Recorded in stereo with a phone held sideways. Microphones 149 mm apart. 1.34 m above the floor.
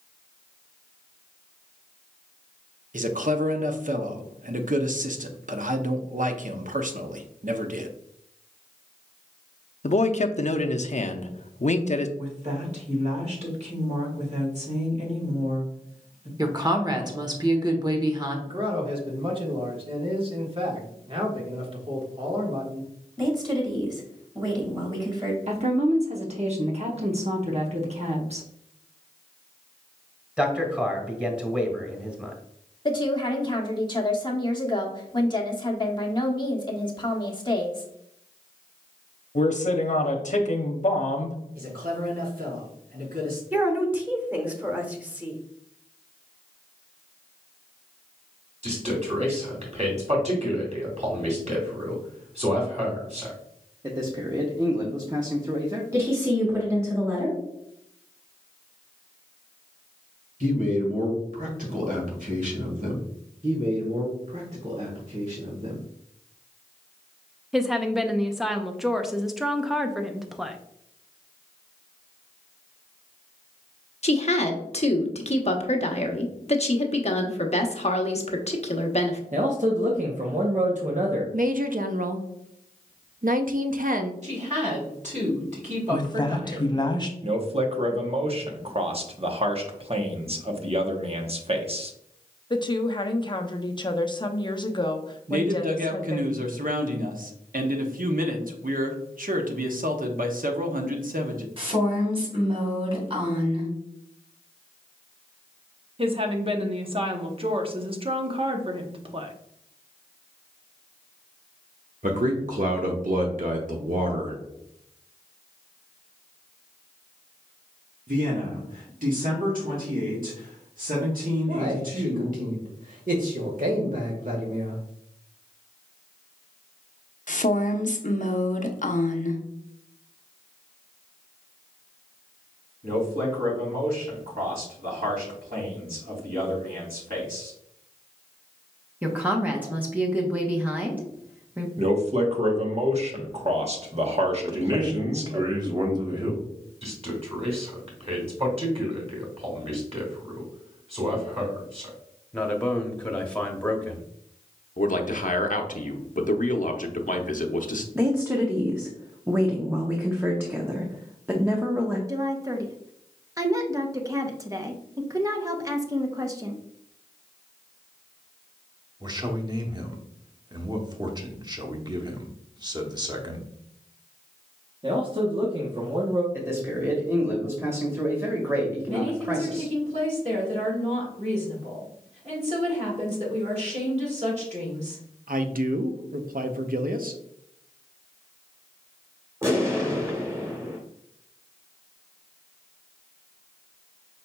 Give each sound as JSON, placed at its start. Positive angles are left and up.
{"t": 2.9, "sound": "a man speaking", "side_deg": -60, "distance_m": 0.6}
{"t": 9.8, "sound": "a man speaking", "side_deg": 50, "distance_m": 0.5}
{"t": 12.2, "sound": "a woman speaking", "side_deg": -50, "distance_m": 1.9}
{"t": 16.4, "sound": "a woman speaking", "side_deg": -25, "distance_m": 0.9}
{"t": 18.4, "sound": "a man speaking", "side_deg": -35, "distance_m": 1.4}
{"t": 23.2, "sound": "a woman speaking", "side_deg": -30, "distance_m": 2.0}
{"t": 25.5, "sound": "a woman speaking", "side_deg": -45, "distance_m": 0.7}
{"t": 30.4, "sound": "a man speaking", "side_deg": -5, "distance_m": 1.2}
{"t": 32.9, "sound": "a woman speaking", "side_deg": 30, "distance_m": 1.0}
{"t": 39.4, "sound": "a man speaking", "side_deg": 55, "distance_m": 0.6}
{"t": 41.5, "sound": "a man speaking", "side_deg": -80, "distance_m": 2.5}
{"t": 43.5, "sound": "a woman speaking", "side_deg": -10, "distance_m": 1.0}
{"t": 48.6, "sound": "a man speaking", "side_deg": -50, "distance_m": 2.5}
{"t": 53.8, "sound": "a man speaking", "side_deg": -20, "distance_m": 0.6}
{"t": 55.9, "sound": "a woman speaking", "side_deg": -20, "distance_m": 1.7}
{"t": 60.4, "sound": "a man speaking", "side_deg": -60, "distance_m": 1.8}
{"t": 63.4, "sound": "a man speaking", "side_deg": -50, "distance_m": 1.1}
{"t": 67.5, "sound": "a woman speaking", "side_deg": 0, "distance_m": 0.6}
{"t": 74.0, "sound": "a woman speaking", "side_deg": 45, "distance_m": 0.8}
{"t": 79.3, "sound": "a man speaking", "side_deg": -55, "distance_m": 0.7}
{"t": 81.3, "sound": "a woman speaking", "side_deg": -70, "distance_m": 0.6}
{"t": 84.2, "sound": "a woman speaking", "side_deg": -55, "distance_m": 1.6}
{"t": 85.9, "sound": "a woman speaking", "side_deg": 30, "distance_m": 0.7}
{"t": 87.2, "sound": "a man speaking", "side_deg": -40, "distance_m": 0.9}
{"t": 92.5, "sound": "a woman speaking", "side_deg": 30, "distance_m": 0.6}
{"t": 95.3, "sound": "a man speaking", "side_deg": -65, "distance_m": 0.8}
{"t": 101.6, "sound": "a woman speaking", "side_deg": -40, "distance_m": 2.5}
{"t": 106.0, "sound": "a woman speaking", "side_deg": -40, "distance_m": 0.8}
{"t": 112.0, "sound": "a man speaking", "side_deg": -65, "distance_m": 0.7}
{"t": 118.1, "sound": "a man speaking", "side_deg": -65, "distance_m": 1.4}
{"t": 121.5, "sound": "a man speaking", "side_deg": -65, "distance_m": 1.0}
{"t": 127.3, "sound": "a woman speaking", "side_deg": 60, "distance_m": 0.7}
{"t": 132.8, "sound": "a man speaking", "side_deg": -75, "distance_m": 2.5}
{"t": 139.0, "sound": "a woman speaking", "side_deg": -10, "distance_m": 0.7}
{"t": 141.8, "sound": "a man speaking", "side_deg": -45, "distance_m": 1.1}
{"t": 144.4, "sound": "a man speaking", "side_deg": -30, "distance_m": 1.1}
{"t": 146.8, "sound": "a man speaking", "side_deg": -40, "distance_m": 2.5}
{"t": 152.3, "sound": "a man speaking", "side_deg": 10, "distance_m": 0.7}
{"t": 154.8, "sound": "a man speaking", "side_deg": 60, "distance_m": 0.7}
{"t": 157.9, "sound": "a woman speaking", "side_deg": -15, "distance_m": 0.7}
{"t": 162.1, "sound": "a woman speaking", "side_deg": -20, "distance_m": 0.7}
{"t": 169.0, "sound": "a man speaking", "side_deg": -30, "distance_m": 0.8}
{"t": 174.8, "sound": "a man speaking", "side_deg": -35, "distance_m": 0.8}
{"t": 176.3, "sound": "a man speaking", "side_deg": -15, "distance_m": 1.7}
{"t": 178.9, "sound": "a woman speaking", "side_deg": -50, "distance_m": 2.0}
{"t": 185.3, "sound": "a man speaking", "side_deg": -70, "distance_m": 0.6}
{"t": 189.4, "sound": "an explosion", "side_deg": -20, "distance_m": 1.3}